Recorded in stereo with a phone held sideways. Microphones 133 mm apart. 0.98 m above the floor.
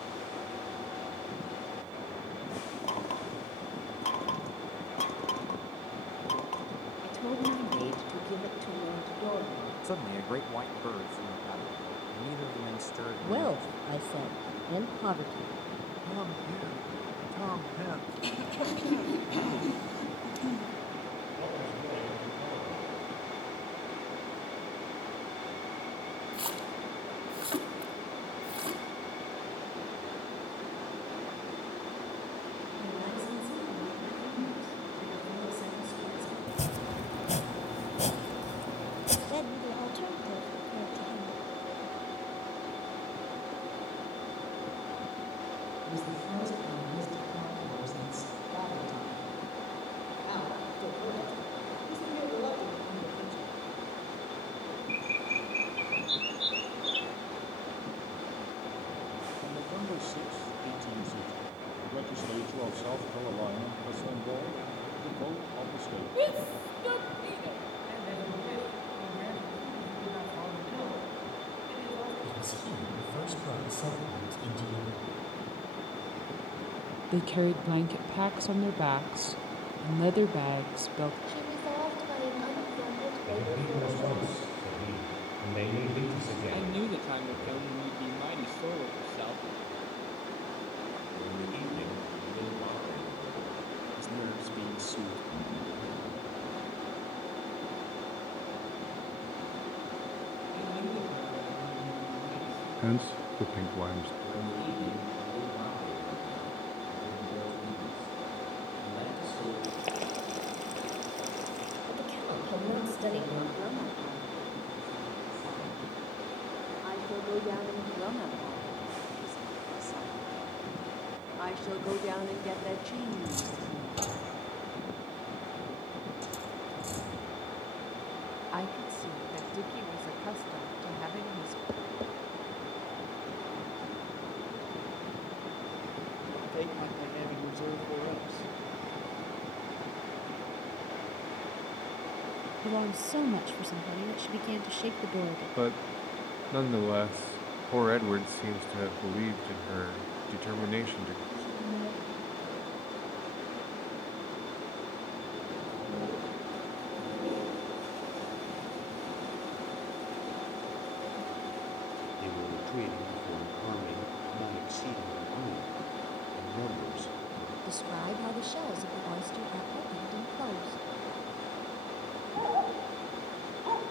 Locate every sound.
2.8 s knocking: 60° left (ahead or behind), 1.0 m
7.0 s a woman speaking: 60° left (ahead or behind), 2.5 m
9.8 s a man speaking: 20° left (ahead or behind), 0.6 m
13.2 s a woman speaking: 40° right (ahead or behind), 0.7 m
16.1 s a man speaking: 15° right (ahead or behind), 1.3 m
18.1 s throat clearing: 45° left (ahead or behind), 2.5 m
21.4 s a man speaking: 70° right (ahead or behind), 7 m
26.3 s a splash: 40° right (ahead or behind), 2 m
32.8 s a woman speaking: 80° right, 7 m
36.5 s chopping: 60° left (ahead or behind), 1.7 m
39.3 s a woman speaking: 45° left (ahead or behind), 0.8 m
45.9 s a woman speaking: 25° right (ahead or behind), 7 m
50.2 s a man speaking: 45° left (ahead or behind), 4.5 m
54.9 s a bird: 45° right (ahead or behind), 0.5 m
59.4 s a man speaking: 50° right (ahead or behind), 1.7 m
66.2 s a shout: 45° right (ahead or behind), 4 m
67.9 s a man speaking: 10° right (ahead or behind), 7.5 m
72.2 s a man speaking: 40° left (ahead or behind), 5 m
77.1 s a woman speaking: 45° right (ahead or behind), 0.7 m
81.3 s a woman speaking: 35° right (ahead or behind), 3.5 m
83.3 s a man speaking: 80° right, 4 m
86.5 s a man speaking: 50° right (ahead or behind), 1.3 m
91.1 s a man speaking: 80° left, 4.5 m
94.0 s a man speaking: 55° right (ahead or behind), 2 m
95.3 s laughter: 70° left (ahead or behind), 9 m
100.5 s a man speaking: 60° right (ahead or behind), 9 m
102.8 s a man speaking: 15° right (ahead or behind), 0.5 m
104.2 s a man speaking: 35° left (ahead or behind), 7 m
109.6 s boiling: 70° right (ahead or behind), 3.5 m
111.9 s a woman speaking: 60° right (ahead or behind), 5 m
113.5 s a woman speaking: 20° right (ahead or behind), 2.5 m
118.0 s a woman speaking: 5° right (ahead or behind), 2.5 m
123.1 s a cupboard door: 45° right (ahead or behind), 3.5 m
128.5 s a woman speaking: 10° right (ahead or behind), 1.1 m
131.7 s tapping: 40° right (ahead or behind), 1.8 m
136.3 s a man speaking: 65° left (ahead or behind), 1.8 m
142.6 s a woman speaking: 70° right (ahead or behind), 0.5 m
145.6 s a man speaking: 15° right (ahead or behind), 0.9 m
151.3 s a woman speaking: 60° right (ahead or behind), 9 m
155.7 s a toilet flushing: 55° right (ahead or behind), 7 m
162.2 s a man speaking: 60° left (ahead or behind), 2.0 m
167.7 s a woman speaking: 35° right (ahead or behind), 1.0 m
172.4 s a dog barking: 45° right (ahead or behind), 2.5 m